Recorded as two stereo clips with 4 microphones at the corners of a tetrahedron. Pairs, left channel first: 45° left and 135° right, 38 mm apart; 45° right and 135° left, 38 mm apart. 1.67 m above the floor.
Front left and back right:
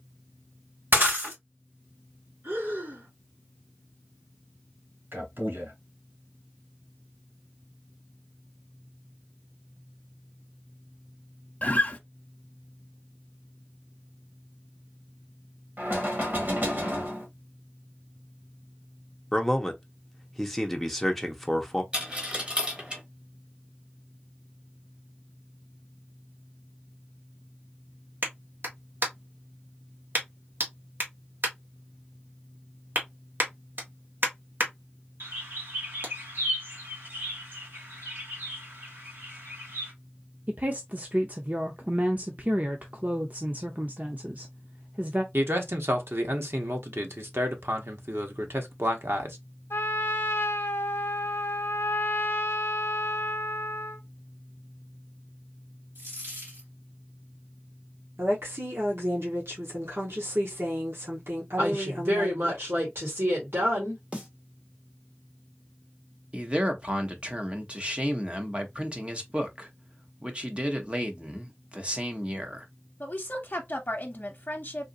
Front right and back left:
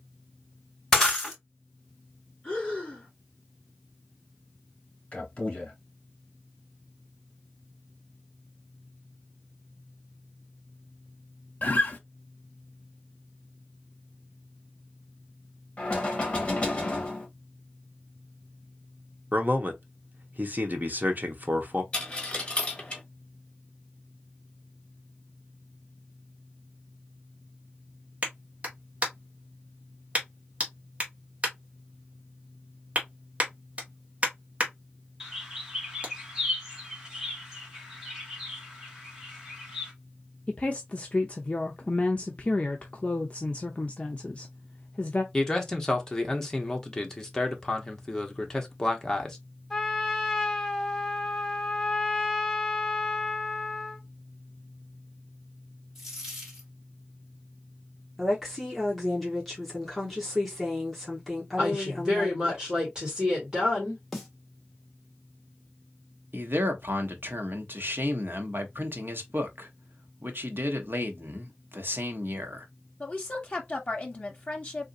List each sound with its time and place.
0.9 s breaking glass: 125° right, 3 m
2.4 s breathing: 110° right, 2.5 m
5.1 s a man speaking: 105° right, 2.5 m
11.6 s a guitar: 5° right, 0.6 m
15.8 s knocking: 105° right, 1.5 m
19.3 s a man speaking: 130° left, 0.8 m
21.9 s a dropped coin: 90° right, 1.1 m
28.2 s a clap: 170° right, 1.3 m
35.2 s a bird: 150° right, 1.7 m
40.5 s a woman speaking: 100° right, 0.6 m
45.3 s a man speaking: 120° right, 1.0 m
49.7 s a trumpet: 35° left, 0.8 m
56.0 s a dropped coin: 140° right, 3 m
58.2 s a woman speaking: 130° right, 1.4 m
61.6 s a woman speaking: 155° right, 1.9 m
64.1 s a snare drum: 135° right, 1.4 m
66.3 s a man speaking: 165° left, 0.9 m
73.0 s a woman speaking: 5° left, 0.6 m